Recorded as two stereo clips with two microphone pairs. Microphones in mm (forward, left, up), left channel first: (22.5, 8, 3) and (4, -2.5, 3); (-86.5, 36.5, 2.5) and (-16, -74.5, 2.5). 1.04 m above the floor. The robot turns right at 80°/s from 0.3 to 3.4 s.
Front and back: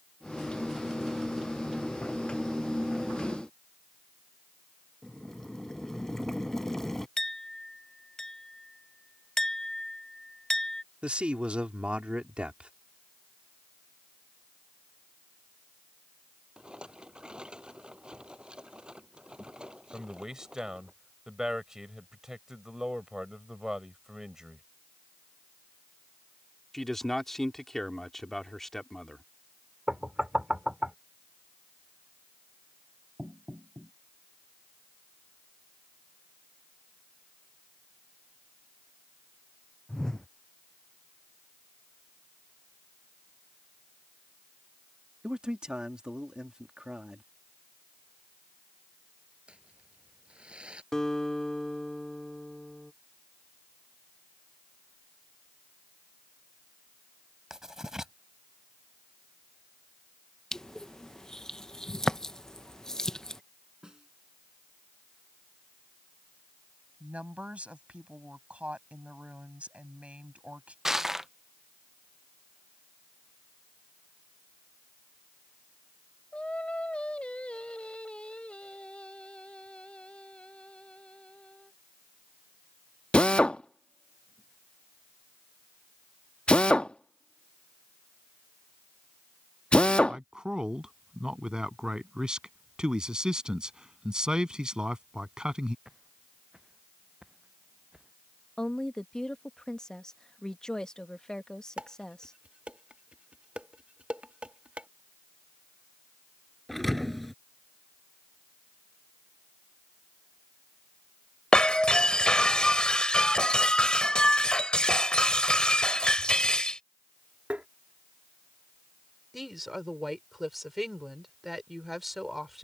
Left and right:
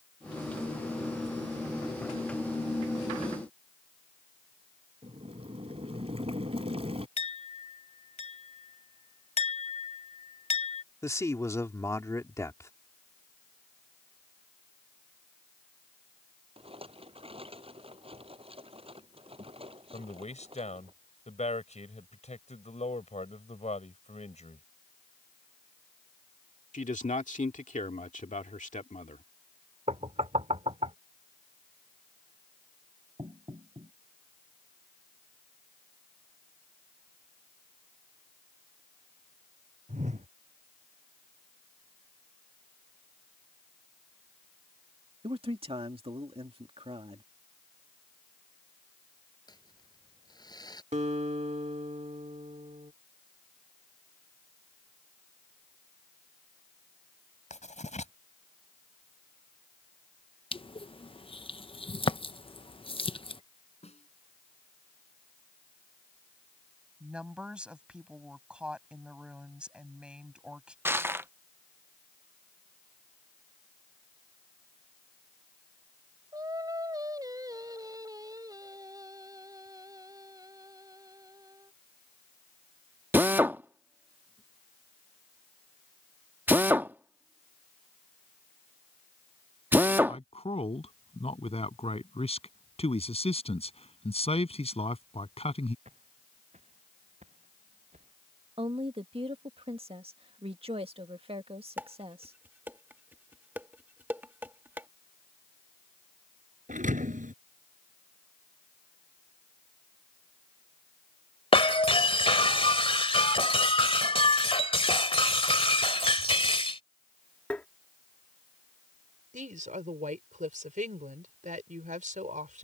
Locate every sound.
5.0 s boiling: 35° right
7.2 s a clink: 100° left
11.0 s a man speaking: 170° right
16.6 s a rattle: 100° right
19.9 s a man speaking: 150° left
26.7 s a man speaking: 110° left
29.9 s knocking: 90° right
33.2 s knocking: 105° right
39.9 s a whoosh: 30° right
45.2 s a man speaking: 100° right
49.5 s crumpling: straight behind
50.9 s a guitar: 30° right
57.5 s writing: 150° left
60.5 s crushing: 90° left
63.8 s a snare drum: 160° left
67.0 s a woman speaking: 140° right
70.8 s crushing: 100° right
76.3 s singing: 5° left
83.1 s a drill: 15° left
90.1 s a man speaking: 160° left
95.8 s footsteps: 85° right
98.6 s a woman speaking: 20° right
101.8 s dishes clattering: 135° right
106.7 s a thud: 50° right
111.5 s breaking glass: 80° left
117.5 s tapping: 160° right
119.3 s a woman speaking: 65° right